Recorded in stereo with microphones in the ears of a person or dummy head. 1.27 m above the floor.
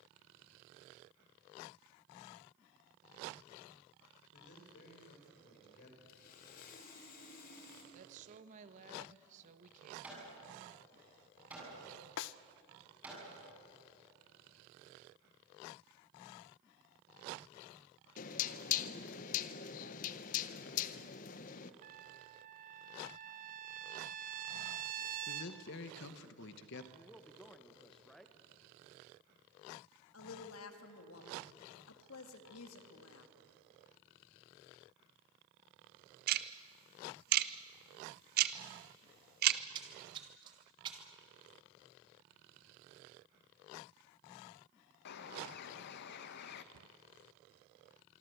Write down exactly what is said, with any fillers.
That's so, my lad, so we can. We lived very comfortably together. You will be going with us, right? A little laugh from the woman. A pleasant musical laugh.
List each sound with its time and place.
4.3 s a man speaking: 60° left (ahead or behind), 5 m
6.1 s sawing: 50° left (ahead or behind), 4.5 m
7.9 s a woman speaking: 45° right (ahead or behind), 1.4 m
10.0 s hammering: 10° right (ahead or behind), 7.5 m
12.2 s a snare drum: 70° left (ahead or behind), 0.6 m
18.2 s knocking: 45° left (ahead or behind), 0.9 m
21.8 s a trumpet: 45° right (ahead or behind), 1.1 m
25.3 s a man speaking: 65° left (ahead or behind), 1.2 m
26.9 s a man speaking: 5° left (ahead or behind), 1.5 m
30.1 s a woman speaking: 85° left, 2.5 m
36.3 s ticking: 55° right (ahead or behind), 0.8 m
39.8 s a splash: 25° right (ahead or behind), 3 m
45.0 s a bird: 60° left (ahead or behind), 0.9 m
46.7 s a cupboard door: 50° right (ahead or behind), 0.6 m